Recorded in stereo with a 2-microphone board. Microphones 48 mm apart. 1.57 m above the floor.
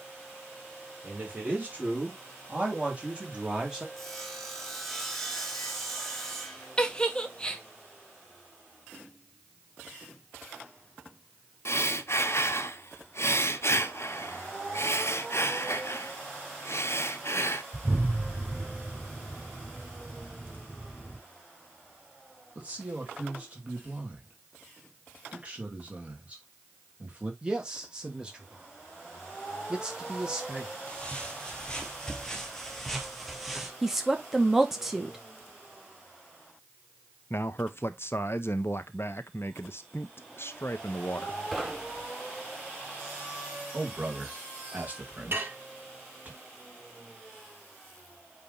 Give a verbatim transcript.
And if it is true, I want you to drive some... Let's see how it feels to be blind. Dick shut his eyes and Flint... Yes, said Mister Bob. It's to be a snake. He swept the multitude. Now her flecked sides and black back make a distinct stripe in the water. Oh, brother, asked the prince.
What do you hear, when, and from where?
1.0 s a man speaking: 40° right (ahead or behind), 4.5 m; by 3.9 s 15° right (ahead or behind), 2 m
4.0 s sawing: centre (ahead or behind), 2.5 m
6.8 s a giggle: 15° left (ahead or behind), 0.9 m
11.7 s breathing: 60° left (ahead or behind), 0.7 m
17.7 s an explosion: 5° right (ahead or behind), 4 m
22.6 s a man speaking: 30° right (ahead or behind), 2.5 m
27.4 s a man speaking: 20° right (ahead or behind), 1.8 m
30.9 s footsteps: 20° left (ahead or behind), 1.9 m; by 33.7 s 5° right (ahead or behind), 1.7 m
33.8 s a woman speaking: 5° right (ahead or behind), 1.4 m
37.3 s a man speaking: 55° left (ahead or behind), 0.5 m
41.5 s knocking: centre (ahead or behind), 1.3 m
43.7 s a man speaking: 35° right (ahead or behind), 2.5 m
45.3 s dishes clattering: 50° right (ahead or behind), 1.4 m